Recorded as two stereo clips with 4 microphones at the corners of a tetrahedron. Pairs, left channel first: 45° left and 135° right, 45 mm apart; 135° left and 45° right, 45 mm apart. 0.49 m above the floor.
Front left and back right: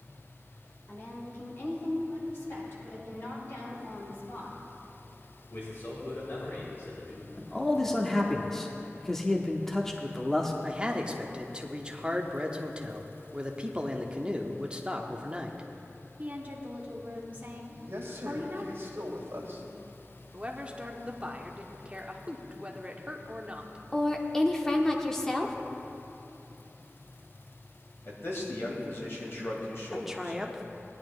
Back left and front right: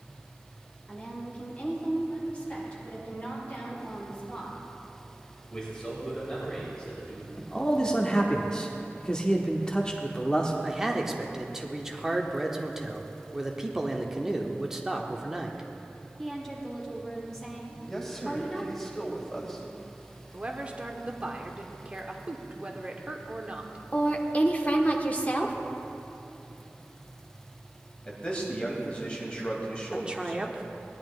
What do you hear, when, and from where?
0.9 s a woman speaking: 70° left, 2 m; by 4.6 s 75° left, 5.5 m
5.5 s a man speaking: 65° left, 2.5 m
7.4 s a man speaking: 115° left, 0.7 m
10.6 s a man speaking: 110° right, 0.8 m
16.2 s a woman speaking: 150° right, 1.4 m
17.6 s a man speaking: 140° right, 2 m
20.3 s a woman speaking: 90° right, 0.9 m
23.9 s a woman speaking: 120° left, 1.0 m
28.1 s a man speaking: 70° left, 2.5 m
29.9 s a woman speaking: 60° right, 0.8 m